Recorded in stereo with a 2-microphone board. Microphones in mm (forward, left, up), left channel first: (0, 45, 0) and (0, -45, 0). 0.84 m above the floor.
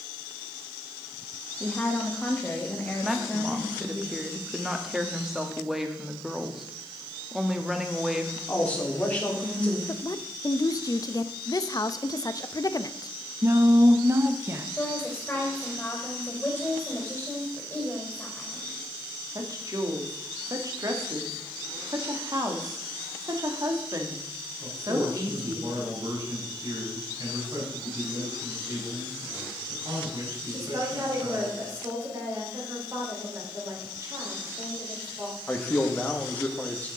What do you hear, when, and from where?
1.6 s a woman speaking: 15° left (ahead or behind), 1.2 m
3.0 s a woman speaking: 5° right (ahead or behind), 1.2 m
8.5 s a woman speaking: 15° left (ahead or behind), 2.5 m
9.9 s a woman speaking: 40° left (ahead or behind), 0.5 m
13.4 s a woman speaking: 30° right (ahead or behind), 0.9 m
14.8 s a woman speaking: 20° left (ahead or behind), 4 m
19.4 s a woman speaking: 40° right (ahead or behind), 1.4 m
24.6 s a man speaking: 45° right (ahead or behind), 4 m
30.5 s a woman speaking: 35° right (ahead or behind), 3 m
35.5 s a man speaking: 15° left (ahead or behind), 1.2 m